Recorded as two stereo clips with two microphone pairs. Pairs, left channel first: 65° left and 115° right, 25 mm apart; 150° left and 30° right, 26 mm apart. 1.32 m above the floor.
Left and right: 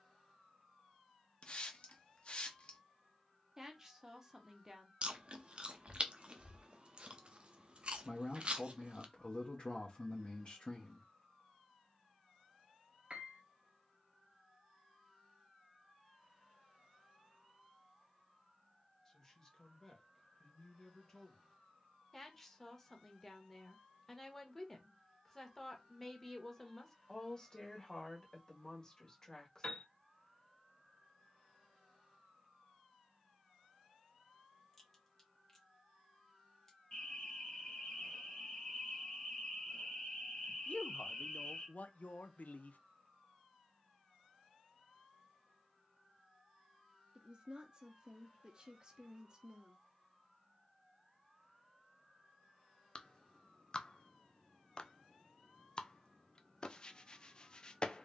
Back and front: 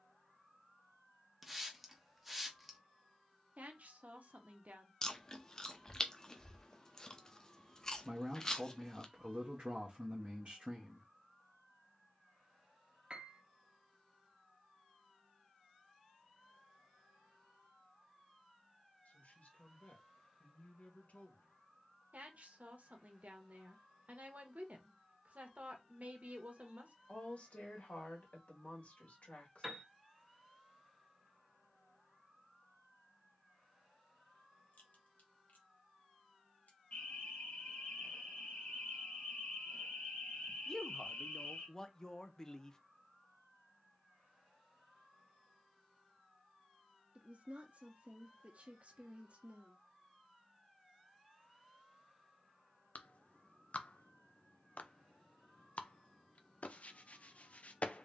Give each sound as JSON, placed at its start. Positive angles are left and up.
{"t": 1.4, "sound": "a hiss", "azimuth_deg": 50, "distance_m": 0.9}
{"t": 3.6, "sound": "a woman speaking", "azimuth_deg": -40, "distance_m": 1.0}
{"t": 5.0, "sound": "chewing", "azimuth_deg": -145, "distance_m": 0.6}
{"t": 8.1, "sound": "a man speaking", "azimuth_deg": 15, "distance_m": 1.0}
{"t": 13.1, "sound": "a piano", "azimuth_deg": -70, "distance_m": 0.9}
{"t": 19.1, "sound": "a man speaking", "azimuth_deg": 135, "distance_m": 1.2}
{"t": 22.1, "sound": "a woman speaking", "azimuth_deg": -10, "distance_m": 1.2}
{"t": 27.1, "sound": "a woman speaking", "azimuth_deg": 130, "distance_m": 1.7}
{"t": 29.6, "sound": "a piano", "azimuth_deg": 40, "distance_m": 1.5}
{"t": 34.7, "sound": "a crack", "azimuth_deg": 145, "distance_m": 1.2}
{"t": 36.9, "sound": "an alarm", "azimuth_deg": 120, "distance_m": 2.0}
{"t": 40.7, "sound": "a man speaking", "azimuth_deg": 80, "distance_m": 0.6}
{"t": 47.1, "sound": "a woman speaking", "azimuth_deg": -55, "distance_m": 1.0}
{"t": 53.0, "sound": "a clap", "azimuth_deg": 125, "distance_m": 0.5}